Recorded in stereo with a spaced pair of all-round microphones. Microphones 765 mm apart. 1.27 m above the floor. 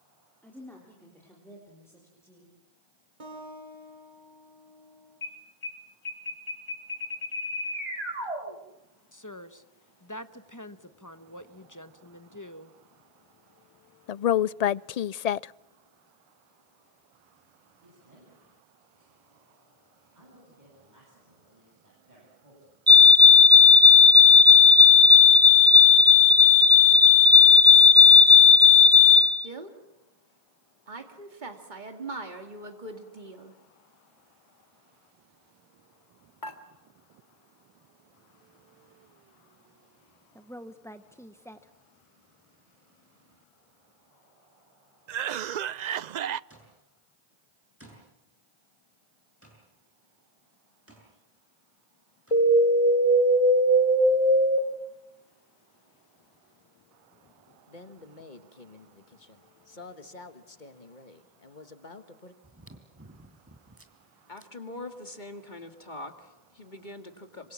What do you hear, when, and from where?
0.4 s a woman speaking: centre (ahead or behind), 3.5 m; by 2.5 s 5° left (ahead or behind), 7 m
3.2 s a guitar: 80° right, 6 m
5.2 s an alarm: 35° left (ahead or behind), 4.5 m
9.1 s a woman speaking: 25° left (ahead or behind), 1.1 m
14.1 s a woman speaking: 60° left (ahead or behind), 0.5 m
17.8 s a man speaking: 70° right (ahead or behind), 9 m
22.9 s a fire alarm: 5° right (ahead or behind), 2 m
29.4 s a woman speaking: 85° right, 2.5 m
36.4 s dishes clattering: 75° left (ahead or behind), 2.0 m
40.4 s a woman speaking: 5° left (ahead or behind), 0.8 m
45.1 s a cough: 65° right (ahead or behind), 0.7 m
46.5 s an alarm clock: 15° right (ahead or behind), 8 m
52.3 s an alarm: 50° left (ahead or behind), 3.5 m
57.7 s a man speaking: 80° left, 1.6 m
62.4 s chewing: 15° right (ahead or behind), 2 m
64.3 s a woman speaking: 85° left, 2 m